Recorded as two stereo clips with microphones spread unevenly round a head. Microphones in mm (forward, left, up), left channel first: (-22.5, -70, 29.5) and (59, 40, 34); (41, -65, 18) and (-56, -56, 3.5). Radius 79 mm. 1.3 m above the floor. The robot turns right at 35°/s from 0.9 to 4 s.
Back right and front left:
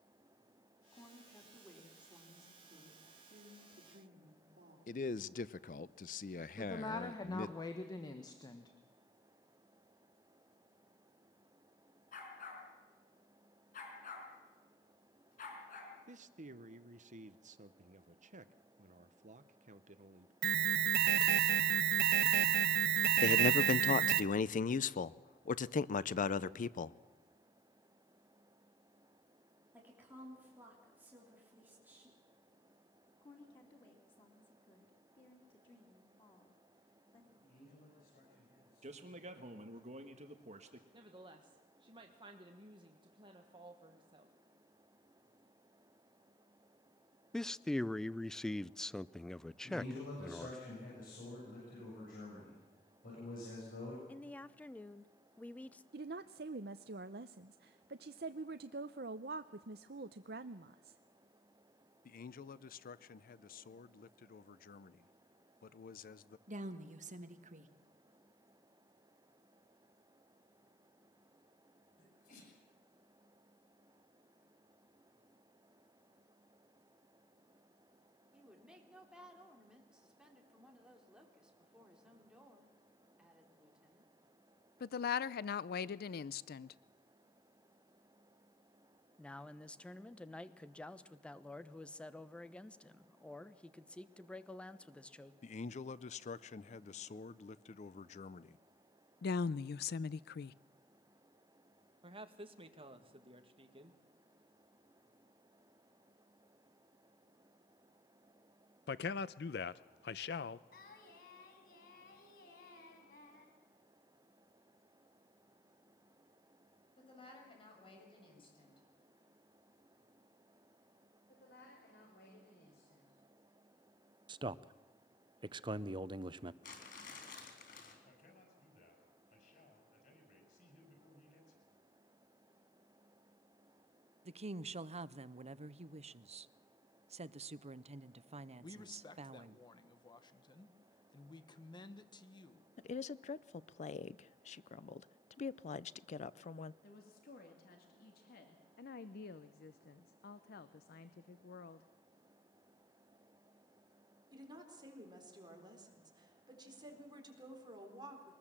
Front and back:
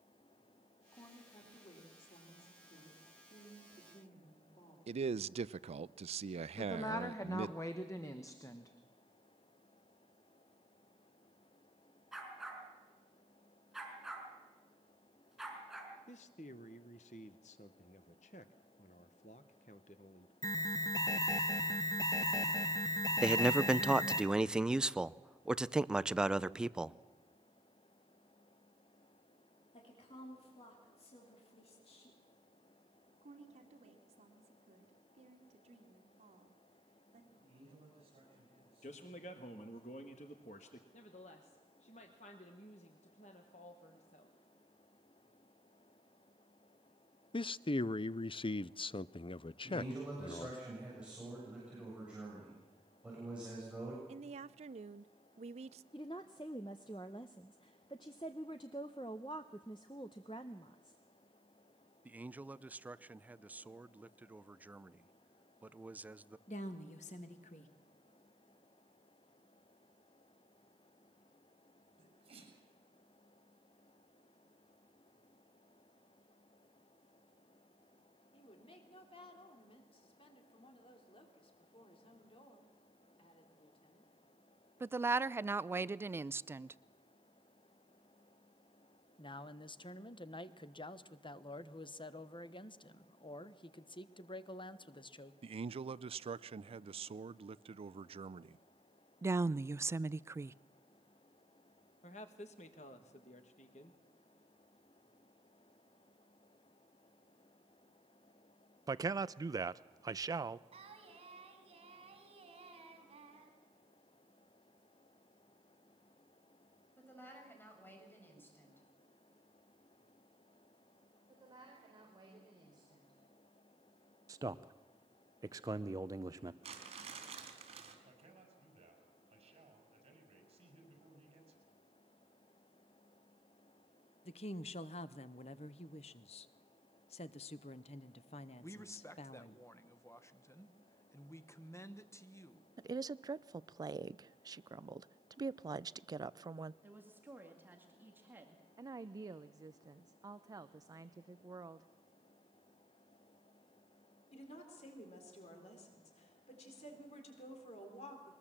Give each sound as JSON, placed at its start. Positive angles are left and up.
{"t": 0.9, "sound": "a woman speaking", "azimuth_deg": -65, "distance_m": 3.5}
{"t": 4.9, "sound": "a man speaking", "azimuth_deg": -165, "distance_m": 0.6}
{"t": 6.6, "sound": "a woman speaking", "azimuth_deg": -65, "distance_m": 1.3}
{"t": 12.1, "sound": "a dog barking", "azimuth_deg": -100, "distance_m": 5.0}
{"t": 16.1, "sound": "a man speaking", "azimuth_deg": 20, "distance_m": 0.9}
{"t": 20.4, "sound": "an alarm", "azimuth_deg": 65, "distance_m": 0.6}
{"t": 23.2, "sound": "a man speaking", "azimuth_deg": -105, "distance_m": 0.7}
{"t": 29.7, "sound": "a woman speaking", "azimuth_deg": -25, "distance_m": 3.5}
{"t": 33.2, "sound": "a woman speaking", "azimuth_deg": 175, "distance_m": 2.5}
{"t": 37.4, "sound": "a man speaking", "azimuth_deg": -160, "distance_m": 8.0}
{"t": 38.8, "sound": "a man speaking", "azimuth_deg": 15, "distance_m": 1.4}
{"t": 40.9, "sound": "a woman speaking", "azimuth_deg": 0, "distance_m": 1.5}
{"t": 47.3, "sound": "a man speaking", "azimuth_deg": -40, "distance_m": 0.5}
{"t": 49.6, "sound": "a man speaking", "azimuth_deg": -105, "distance_m": 7.5}
{"t": 54.1, "sound": "a woman speaking", "azimuth_deg": 155, "distance_m": 0.6}
{"t": 55.9, "sound": "a woman speaking", "azimuth_deg": 50, "distance_m": 0.5}
{"t": 62.0, "sound": "a man speaking", "azimuth_deg": -110, "distance_m": 0.7}
{"t": 66.5, "sound": "a woman speaking", "azimuth_deg": 20, "distance_m": 1.6}
{"t": 72.0, "sound": "a sneeze", "azimuth_deg": -160, "distance_m": 8.5}
{"t": 78.3, "sound": "a woman speaking", "azimuth_deg": -30, "distance_m": 3.0}
{"t": 84.8, "sound": "a woman speaking", "azimuth_deg": -115, "distance_m": 0.5}
{"t": 89.2, "sound": "a man speaking", "azimuth_deg": -45, "distance_m": 1.1}
{"t": 95.4, "sound": "a man speaking", "azimuth_deg": -170, "distance_m": 0.6}
{"t": 99.2, "sound": "a woman speaking", "azimuth_deg": -120, "distance_m": 0.5}
{"t": 102.0, "sound": "a man speaking", "azimuth_deg": 0, "distance_m": 1.8}
{"t": 108.9, "sound": "a man speaking", "azimuth_deg": -130, "distance_m": 0.5}
{"t": 110.7, "sound": "singing", "azimuth_deg": -160, "distance_m": 4.0}
{"t": 117.0, "sound": "a woman speaking", "azimuth_deg": -75, "distance_m": 7.0}
{"t": 121.3, "sound": "a woman speaking", "azimuth_deg": -140, "distance_m": 4.5}
{"t": 124.3, "sound": "a man speaking", "azimuth_deg": 115, "distance_m": 0.5}
{"t": 126.6, "sound": "crumpling", "azimuth_deg": -165, "distance_m": 4.0}
{"t": 128.1, "sound": "a man speaking", "azimuth_deg": -165, "distance_m": 6.0}
{"t": 134.2, "sound": "a woman speaking", "azimuth_deg": 20, "distance_m": 0.7}
{"t": 138.6, "sound": "a man speaking", "azimuth_deg": -70, "distance_m": 1.3}
{"t": 142.8, "sound": "a woman speaking", "azimuth_deg": -150, "distance_m": 0.5}
{"t": 146.8, "sound": "a woman speaking", "azimuth_deg": -115, "distance_m": 2.0}
{"t": 148.8, "sound": "a woman speaking", "azimuth_deg": -135, "distance_m": 0.8}
{"t": 154.3, "sound": "a woman speaking", "azimuth_deg": -5, "distance_m": 4.0}